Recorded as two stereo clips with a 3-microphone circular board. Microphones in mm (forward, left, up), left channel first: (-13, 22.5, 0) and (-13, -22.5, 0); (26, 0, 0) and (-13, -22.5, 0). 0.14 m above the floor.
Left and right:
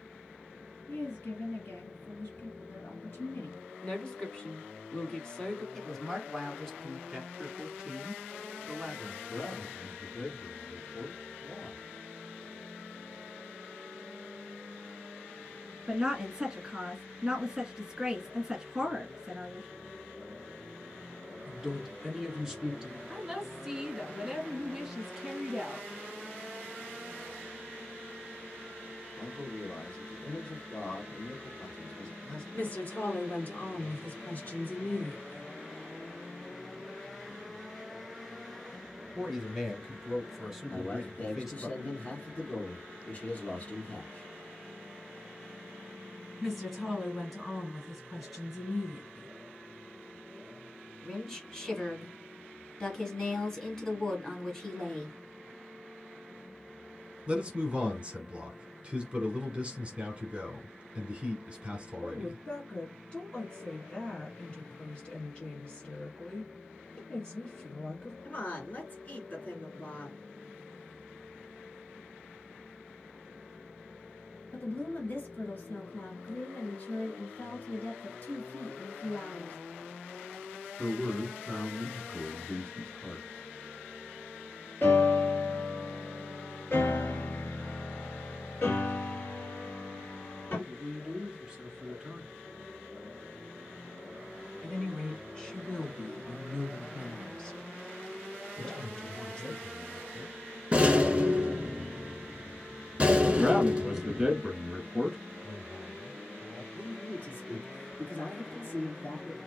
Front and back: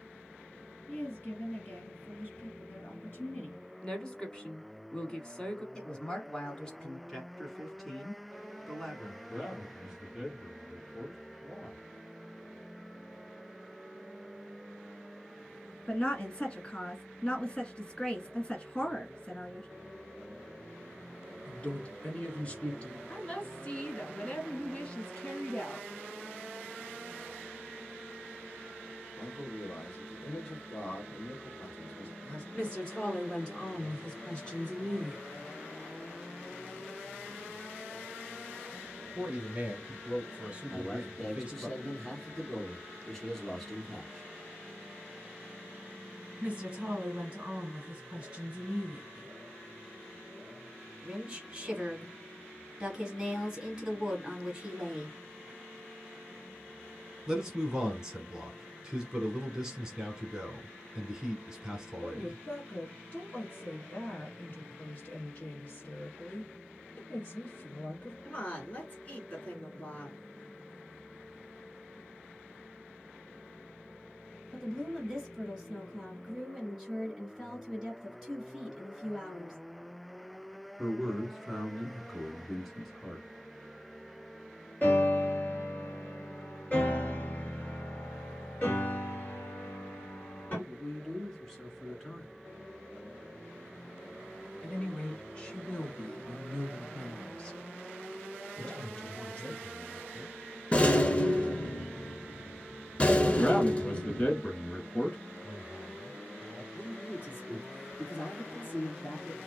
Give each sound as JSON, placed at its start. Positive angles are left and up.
{"t": 0.9, "sound": "a woman speaking", "azimuth_deg": 65, "distance_m": 2.5}
{"t": 3.8, "sound": "a woman speaking", "azimuth_deg": 65, "distance_m": 1.1}
{"t": 5.8, "sound": "a woman speaking", "azimuth_deg": 25, "distance_m": 1.0}
{"t": 7.1, "sound": "a man speaking", "azimuth_deg": -55, "distance_m": 1.4}
{"t": 9.3, "sound": "a man speaking", "azimuth_deg": 125, "distance_m": 1.7}
{"t": 15.9, "sound": "a woman speaking", "azimuth_deg": -20, "distance_m": 1.4}
{"t": 21.5, "sound": "a man speaking", "azimuth_deg": -5, "distance_m": 1.7}
{"t": 23.1, "sound": "a woman speaking", "azimuth_deg": -10, "distance_m": 1.4}
{"t": 29.1, "sound": "a man speaking", "azimuth_deg": 50, "distance_m": 1.4}
{"t": 32.5, "sound": "a woman speaking", "azimuth_deg": 90, "distance_m": 1.8}
{"t": 39.1, "sound": "a man speaking", "azimuth_deg": -170, "distance_m": 1.1}
{"t": 40.7, "sound": "a man speaking", "azimuth_deg": 105, "distance_m": 1.2}
{"t": 46.4, "sound": "a woman speaking", "azimuth_deg": 175, "distance_m": 1.6}
{"t": 51.0, "sound": "a woman speaking", "azimuth_deg": 145, "distance_m": 1.6}
{"t": 57.3, "sound": "a man speaking", "azimuth_deg": -95, "distance_m": 1.3}
{"t": 62.0, "sound": "a woman speaking", "azimuth_deg": 40, "distance_m": 1.2}
{"t": 68.2, "sound": "a woman speaking", "azimuth_deg": 65, "distance_m": 2.0}
{"t": 74.5, "sound": "a woman speaking", "azimuth_deg": 110, "distance_m": 2.0}
{"t": 80.8, "sound": "a man speaking", "azimuth_deg": 115, "distance_m": 1.2}
{"t": 84.8, "sound": "a piano", "azimuth_deg": 75, "distance_m": 2.0}
{"t": 90.7, "sound": "a man speaking", "azimuth_deg": -25, "distance_m": 1.8}
{"t": 94.6, "sound": "a woman speaking", "azimuth_deg": 50, "distance_m": 1.2}
{"t": 98.6, "sound": "a man speaking", "azimuth_deg": 60, "distance_m": 2.5}
{"t": 100.7, "sound": "a rattle", "azimuth_deg": -25, "distance_m": 0.6}
{"t": 103.4, "sound": "a man speaking", "azimuth_deg": -5, "distance_m": 1.3}
{"t": 105.4, "sound": "a man speaking", "azimuth_deg": 65, "distance_m": 2.0}
{"t": 106.7, "sound": "a man speaking", "azimuth_deg": 55, "distance_m": 2.5}